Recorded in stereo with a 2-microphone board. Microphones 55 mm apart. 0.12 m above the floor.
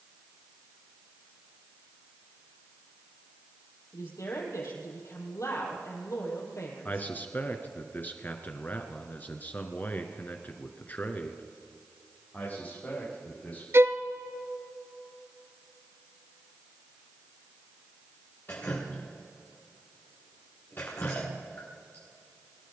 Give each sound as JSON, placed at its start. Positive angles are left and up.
{"t": 3.9, "sound": "a woman speaking", "side_deg": 70, "distance_m": 4.5}
{"t": 6.8, "sound": "a man speaking", "side_deg": 35, "distance_m": 1.8}
{"t": 12.3, "sound": "a man speaking", "side_deg": 25, "distance_m": 5.5}
{"t": 13.7, "sound": "a violin", "side_deg": -50, "distance_m": 0.9}
{"t": 18.5, "sound": "dripping", "side_deg": 40, "distance_m": 5.5}